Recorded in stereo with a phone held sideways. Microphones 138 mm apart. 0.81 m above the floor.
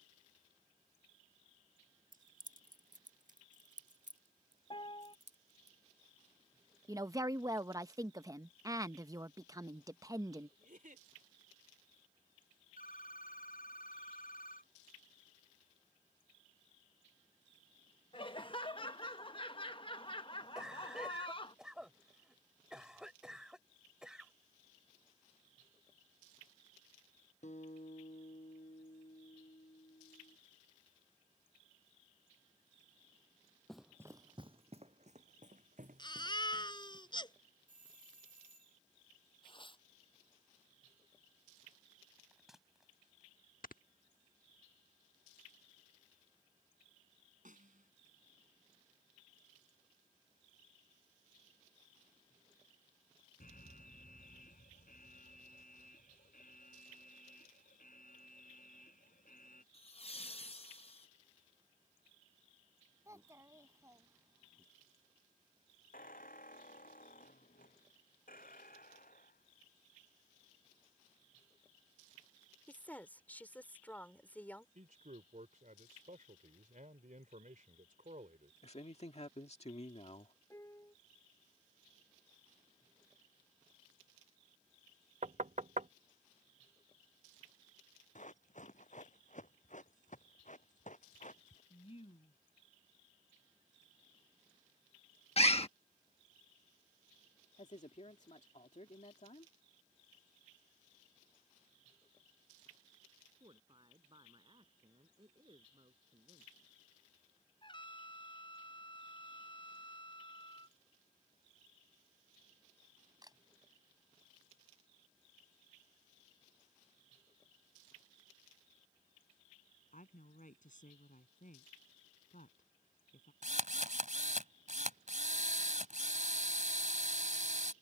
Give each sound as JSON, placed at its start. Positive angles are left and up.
{"t": 2.1, "sound": "keys jangling", "side_deg": -75}
{"t": 4.7, "sound": "a piano", "side_deg": 35}
{"t": 6.9, "sound": "a woman speaking", "side_deg": -25}
{"t": 10.6, "sound": "a giggle", "side_deg": -75}
{"t": 12.8, "sound": "a phone ringing", "side_deg": 80}
{"t": 18.1, "sound": "laughter", "side_deg": 40}
{"t": 20.6, "sound": "a cough", "side_deg": -5}
{"t": 27.4, "sound": "a guitar", "side_deg": 60}
{"t": 33.7, "sound": "running footsteps", "side_deg": 5}
{"t": 36.0, "sound": "a baby crying", "side_deg": 30}
{"t": 37.7, "sound": "a doorbell", "side_deg": -70}
{"t": 39.4, "sound": "tearing paper", "side_deg": 35}
{"t": 42.1, "sound": "a bell", "side_deg": 0}
{"t": 43.6, "sound": "snoring", "side_deg": 85}
{"t": 47.5, "sound": "a snare drum", "side_deg": -65}
{"t": 53.4, "sound": "an alarm", "side_deg": 85}
{"t": 59.7, "sound": "laughter", "side_deg": 45}
{"t": 63.0, "sound": "a child speaking", "side_deg": -20}
{"t": 65.9, "sound": "a squeak", "side_deg": 85}
{"t": 72.7, "sound": "a woman speaking", "side_deg": 10}
{"t": 74.8, "sound": "a man speaking", "side_deg": -70}
{"t": 78.6, "sound": "a man speaking", "side_deg": 50}
{"t": 80.5, "sound": "a piano", "side_deg": 20}
{"t": 85.2, "sound": "knocking", "side_deg": -60}
{"t": 88.2, "sound": "running footsteps", "side_deg": 60}
{"t": 91.7, "sound": "a woman speaking", "side_deg": 45}
{"t": 95.4, "sound": "a bird", "side_deg": 45}
{"t": 97.6, "sound": "a man speaking", "side_deg": 55}
{"t": 103.4, "sound": "a woman speaking", "side_deg": -40}
{"t": 107.6, "sound": "a trumpet", "side_deg": 35}
{"t": 113.2, "sound": "a camera shutter", "side_deg": -30}
{"t": 119.9, "sound": "a woman speaking", "side_deg": 65}
{"t": 123.4, "sound": "a drill", "side_deg": -60}